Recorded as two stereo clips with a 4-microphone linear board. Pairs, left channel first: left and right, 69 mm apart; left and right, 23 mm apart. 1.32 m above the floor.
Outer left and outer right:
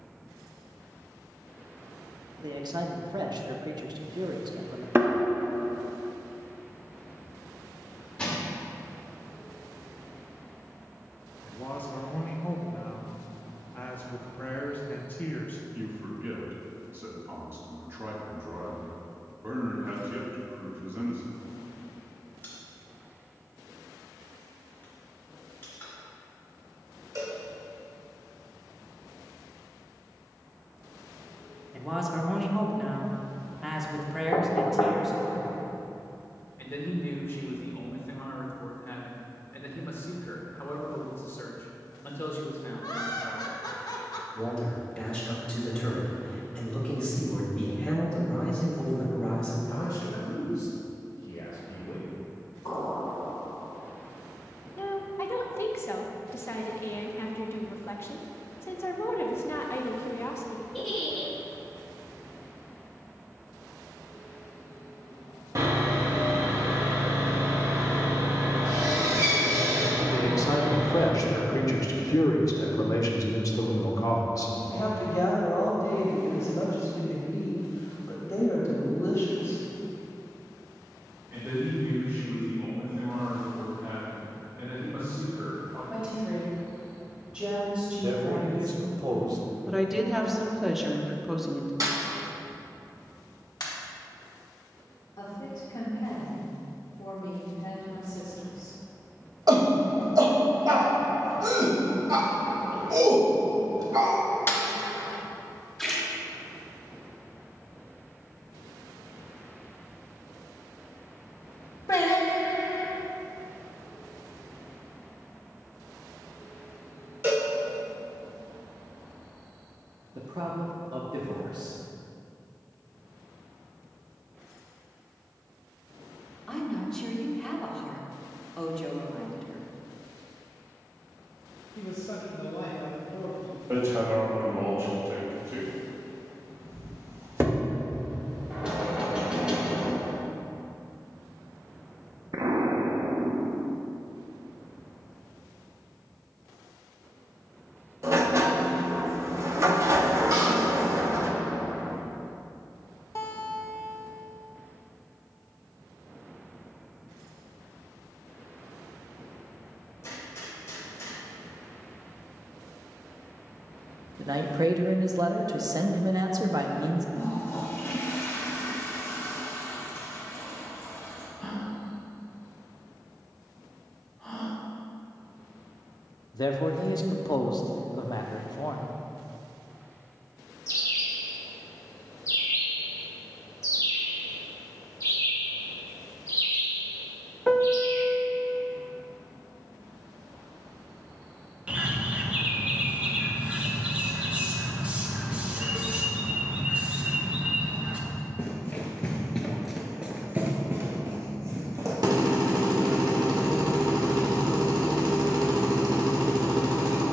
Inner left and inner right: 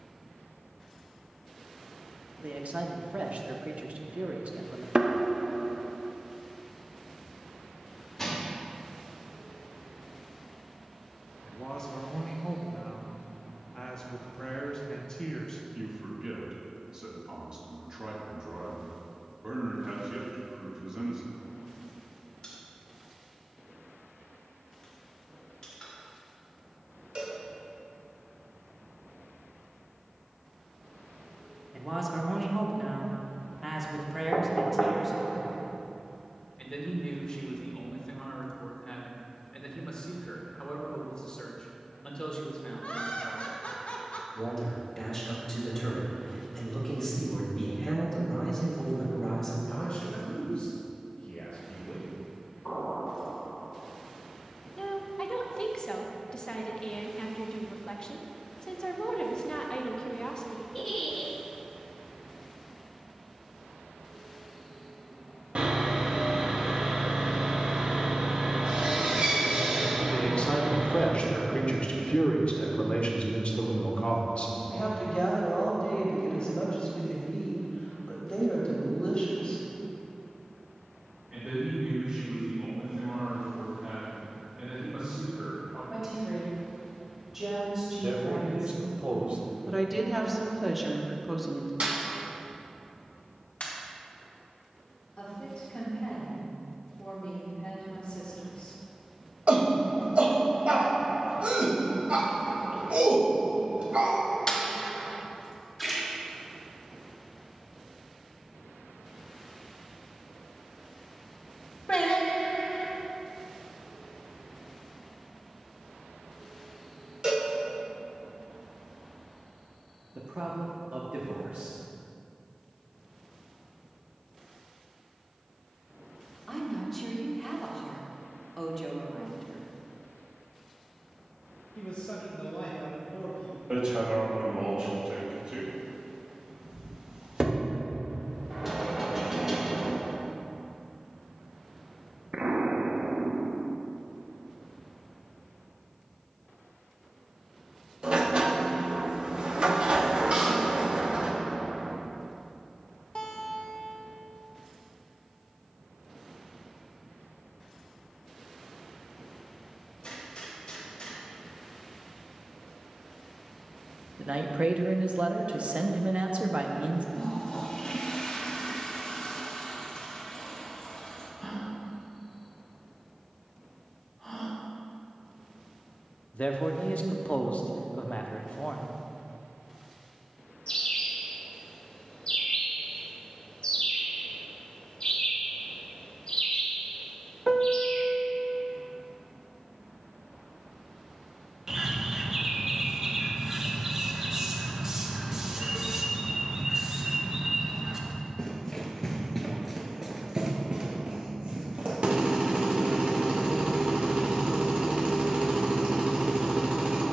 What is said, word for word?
The exciting crash their creatures to Fury's temperament. It was our only hope now. As with prayers and tears. You forget, said Palmerston, a trifle dryly. Bernard has yet to prove his innocence. It was our only hope now, as with prayers and tears. And then he knew she was the only thing on earth worth having, and that he must seek her, however hopeless the search, until she was found. Walter dashed up to the turret, and looking seaward, beheld rising over the horizon. "How is the cruise?" he asked eagerly. No, I don't think so, decided Anne after due reflection, since our motive is not idle curiosity. The exciting crash their creatures to Fury's declamations against the royal cause. We have to gather all day to get as much as we can eat, but they are delicious. And then he knew she was the only thing on earth worth having, and that he must seek her. twenty-three. Gems, geodes, of course. But I did have some pleasure in proposing it. A fit companion for me and my sisters. The problem of divorce. I'm not sure you have a heart, Ojo reminded her. He was sucking the life out of Dorothy. A tenor and all shall take two. The knight prayed her in his letter to send him an answer by means of... Therefore he has proposed the matter in form.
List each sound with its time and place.
2.4 s a man speaking: 85° right, 0.8 m
5.0 s a thud: 35° right (ahead or behind), 0.8 m
8.2 s crushing: 15° left (ahead or behind), 1.7 m
11.4 s a man speaking: 25° left (ahead or behind), 0.6 m
15.7 s a man speaking: 35° right (ahead or behind), 1.5 m
22.4 s a pop: 30° left (ahead or behind), 2 m
27.1 s a cowbell: 55° right (ahead or behind), 1.7 m
31.7 s a man speaking: 5° right (ahead or behind), 0.9 m
34.3 s knocking: 75° left (ahead or behind), 1.2 m
36.6 s a man speaking: 35° left (ahead or behind), 1.2 m
42.8 s laughter: 65° left (ahead or behind), 1.1 m
44.4 s a man speaking: 10° left (ahead or behind), 1.5 m
49.7 s a man speaking: 65° left (ahead or behind), 1.2 m
52.6 s an explosion: 80° left, 2.5 m
54.8 s a woman speaking: 35° left (ahead or behind), 0.8 m
60.7 s a giggle: 5° left (ahead or behind), 2.5 m
65.5 s sawing: 55° right (ahead or behind), 1.3 m
70.1 s a man speaking: 55° left (ahead or behind), 1.0 m
74.7 s a woman speaking: 50° left (ahead or behind), 1.7 m
81.3 s a man speaking: 35° right (ahead or behind), 2.5 m
85.9 s a woman speaking: 15° right (ahead or behind), 2.5 m
88.0 s a man speaking: 65° right (ahead or behind), 1.2 m
89.7 s a woman speaking: 5° right (ahead or behind), 0.8 m
91.8 s a snare drum: 60° right (ahead or behind), 2.5 m
93.6 s a pop: 85° left, 1.5 m
95.2 s a woman speaking: 75° left (ahead or behind), 1.6 m
99.5 s a shout: 70° right (ahead or behind), 2.0 m
104.5 s a snare drum: 30° left (ahead or behind), 1.0 m
105.8 s a splash: 5° left (ahead or behind), 2.5 m
111.9 s singing: 55° left (ahead or behind), 1.5 m
117.2 s a cowbell: 35° right (ahead or behind), 2.5 m
120.2 s a man speaking: 85° right, 0.7 m
126.5 s a woman speaking: 10° left (ahead or behind), 1.2 m
131.8 s a man speaking: 70° left (ahead or behind), 1.2 m
133.7 s hammering: 45° right (ahead or behind), 1.5 m
138.5 s knocking: 15° right (ahead or behind), 2 m
142.3 s an explosion: 80° right, 0.6 m
148.0 s a sliding door: 45° right (ahead or behind), 0.7 m
150.3 s a snare drum: 60° right (ahead or behind), 2 m
153.2 s a guitar: 45° left (ahead or behind), 1.2 m
160.0 s a gunshot: 45° left (ahead or behind), 2.5 m
164.2 s a man speaking: 60° right (ahead or behind), 0.6 m
167.2 s a toilet flushing: 35° left (ahead or behind), 1.3 m
171.4 s a gasp: 10° left (ahead or behind), 2.5 m
176.3 s a man speaking: 75° left (ahead or behind), 0.6 m
180.7 s a bird: 45° left (ahead or behind), 1.4 m
187.5 s a piano: 10° left (ahead or behind), 0.6 m
191.7 s a bird: 20° right (ahead or behind), 0.8 m
198.4 s running footsteps: 30° left (ahead or behind), 1.7 m; by 203.0 s 60° right (ahead or behind), 3 m
202.0 s a drill: 85° right, 1.5 m